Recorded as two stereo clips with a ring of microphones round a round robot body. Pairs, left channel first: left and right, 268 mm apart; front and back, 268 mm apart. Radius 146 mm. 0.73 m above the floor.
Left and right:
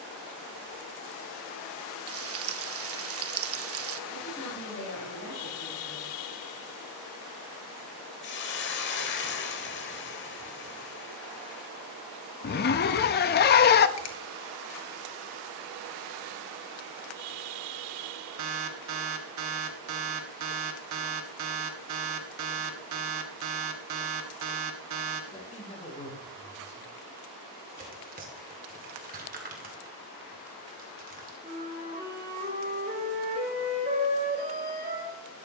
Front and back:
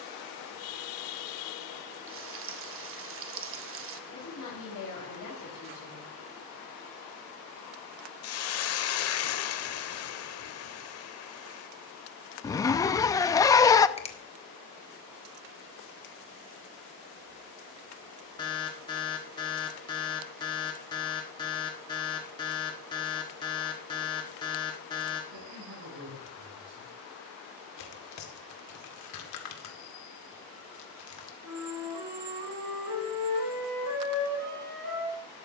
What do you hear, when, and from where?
2.1 s frying: 130° right, 0.8 m
4.1 s a woman speaking: 35° left, 4 m
8.2 s a hiss: 35° left, 1.2 m
12.4 s a zipper: 70° left, 0.6 m
14.0 s a finger snap: 65° left, 1.5 m
18.4 s an alarm: 75° right, 1.3 m
25.3 s a man speaking: 155° left, 6 m
27.8 s tearing paper: 30° right, 1.9 m
31.4 s a flute: 145° right, 7.5 m